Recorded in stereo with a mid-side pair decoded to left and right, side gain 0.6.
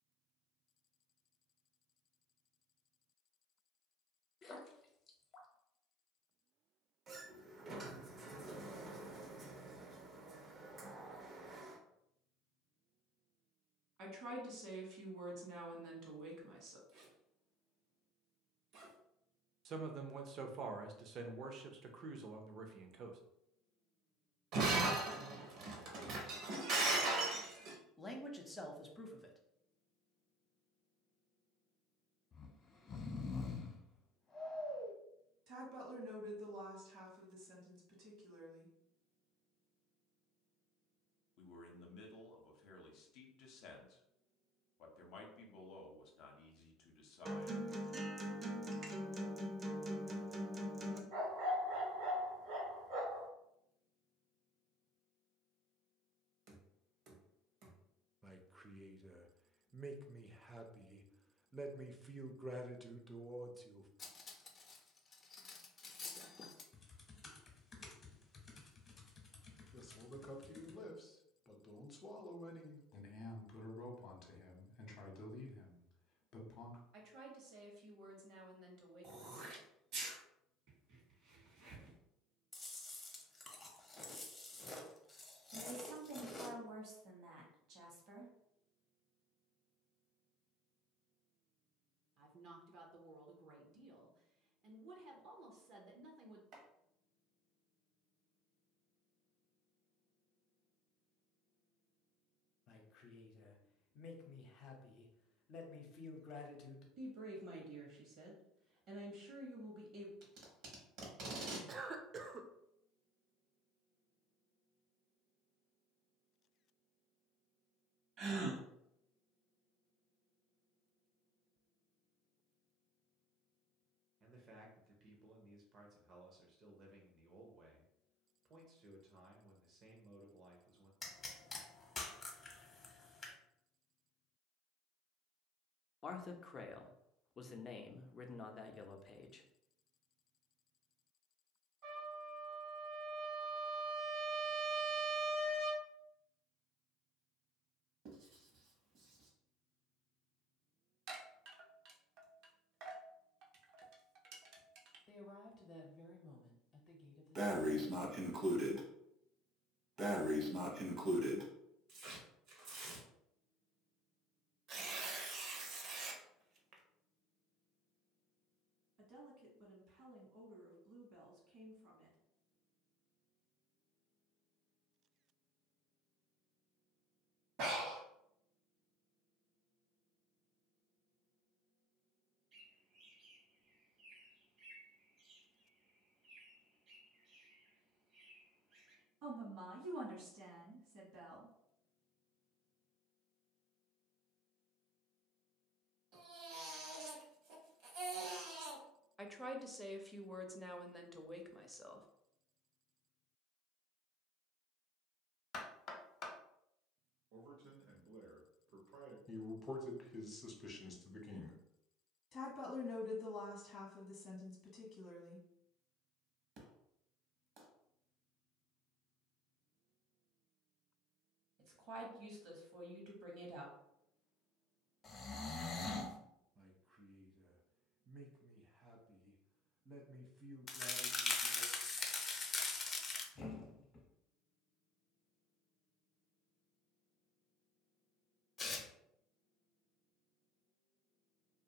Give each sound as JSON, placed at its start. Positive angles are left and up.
{"t": 4.4, "sound": "a splash", "azimuth_deg": 45, "distance_m": 0.8}
{"t": 7.1, "sound": "a sliding door", "azimuth_deg": -35, "distance_m": 0.5}
{"t": 14.0, "sound": "a woman speaking", "azimuth_deg": -65, "distance_m": 1.1}
{"t": 16.9, "sound": "a zipper", "azimuth_deg": -65, "distance_m": 0.8}
{"t": 19.6, "sound": "a man speaking", "azimuth_deg": -55, "distance_m": 0.6}
{"t": 24.5, "sound": "breaking glass", "azimuth_deg": -60, "distance_m": 0.8}
{"t": 28.0, "sound": "a man speaking", "azimuth_deg": 5, "distance_m": 0.7}
{"t": 32.3, "sound": "snoring", "azimuth_deg": 40, "distance_m": 1.0}
{"t": 35.5, "sound": "a woman speaking", "azimuth_deg": -70, "distance_m": 1.1}
{"t": 41.4, "sound": "a man speaking", "azimuth_deg": 70, "distance_m": 0.7}
{"t": 47.2, "sound": "a guitar", "azimuth_deg": -35, "distance_m": 0.5}
{"t": 51.1, "sound": "a dog barking", "azimuth_deg": -70, "distance_m": 1.2}
{"t": 56.5, "sound": "knocking", "azimuth_deg": -65, "distance_m": 0.9}
{"t": 58.2, "sound": "a man speaking", "azimuth_deg": -15, "distance_m": 0.5}
{"t": 64.0, "sound": "cutlery clinking", "azimuth_deg": 30, "distance_m": 0.6}
{"t": 66.7, "sound": "typing on a keyboard", "azimuth_deg": 30, "distance_m": 0.8}
{"t": 69.7, "sound": "a man speaking", "azimuth_deg": 20, "distance_m": 0.7}
{"t": 72.9, "sound": "a man speaking", "azimuth_deg": 55, "distance_m": 0.8}
{"t": 76.9, "sound": "a woman speaking", "azimuth_deg": -70, "distance_m": 0.9}
{"t": 79.0, "sound": "throat clearing", "azimuth_deg": -65, "distance_m": 1.0}
{"t": 80.7, "sound": "a crack", "azimuth_deg": -65, "distance_m": 1.1}
{"t": 82.5, "sound": "chewing", "azimuth_deg": 15, "distance_m": 0.7}
{"t": 85.5, "sound": "a woman speaking", "azimuth_deg": -65, "distance_m": 1.0}
{"t": 92.2, "sound": "a woman speaking", "azimuth_deg": -65, "distance_m": 0.6}
{"t": 96.5, "sound": "chopping", "azimuth_deg": -65, "distance_m": 0.9}
{"t": 102.7, "sound": "a man speaking", "azimuth_deg": 55, "distance_m": 0.7}
{"t": 107.0, "sound": "a woman speaking", "azimuth_deg": -65, "distance_m": 0.9}
{"t": 110.2, "sound": "tape being pulled", "azimuth_deg": -65, "distance_m": 1.0}
{"t": 111.7, "sound": "a cough", "azimuth_deg": -35, "distance_m": 0.5}
{"t": 118.2, "sound": "a gasp", "azimuth_deg": -60, "distance_m": 0.9}
{"t": 124.2, "sound": "a man speaking", "azimuth_deg": -45, "distance_m": 0.6}
{"t": 131.0, "sound": "a pop", "azimuth_deg": 25, "distance_m": 0.8}
{"t": 136.0, "sound": "a man speaking", "azimuth_deg": 35, "distance_m": 0.5}
{"t": 141.8, "sound": "a trumpet", "azimuth_deg": -60, "distance_m": 1.0}
{"t": 148.1, "sound": "writing", "azimuth_deg": -65, "distance_m": 0.9}
{"t": 151.1, "sound": "a chime", "azimuth_deg": -70, "distance_m": 0.6}
{"t": 155.1, "sound": "a woman speaking", "azimuth_deg": 30, "distance_m": 0.8}
{"t": 157.3, "sound": "breathing", "azimuth_deg": -45, "distance_m": 0.8}
{"t": 161.9, "sound": "tearing paper", "azimuth_deg": -70, "distance_m": 1.2}
{"t": 164.7, "sound": "tearing paper", "azimuth_deg": -50, "distance_m": 0.7}
{"t": 169.0, "sound": "a woman speaking", "azimuth_deg": -65, "distance_m": 1.0}
{"t": 177.6, "sound": "breathing", "azimuth_deg": -65, "distance_m": 1.0}
{"t": 182.5, "sound": "a bird", "azimuth_deg": -50, "distance_m": 0.8}
{"t": 189.2, "sound": "a woman speaking", "azimuth_deg": -60, "distance_m": 1.0}
{"t": 196.1, "sound": "a baby crying", "azimuth_deg": -70, "distance_m": 1.0}
{"t": 199.2, "sound": "a woman speaking", "azimuth_deg": 0, "distance_m": 0.6}
{"t": 205.5, "sound": "knocking", "azimuth_deg": 50, "distance_m": 0.8}
{"t": 207.3, "sound": "a man speaking", "azimuth_deg": -70, "distance_m": 0.8}
{"t": 209.3, "sound": "a man speaking", "azimuth_deg": 30, "distance_m": 0.9}
{"t": 212.3, "sound": "a woman speaking", "azimuth_deg": 40, "distance_m": 0.9}
{"t": 216.6, "sound": "an explosion", "azimuth_deg": -60, "distance_m": 0.9}
{"t": 221.6, "sound": "a woman speaking", "azimuth_deg": -70, "distance_m": 1.0}
{"t": 225.0, "sound": "snoring", "azimuth_deg": 30, "distance_m": 0.7}
{"t": 226.6, "sound": "a man speaking", "azimuth_deg": -30, "distance_m": 0.7}
{"t": 230.7, "sound": "a crack", "azimuth_deg": 30, "distance_m": 0.6}
{"t": 233.3, "sound": "a thud", "azimuth_deg": 40, "distance_m": 0.9}
{"t": 238.6, "sound": "tearing paper", "azimuth_deg": 30, "distance_m": 0.7}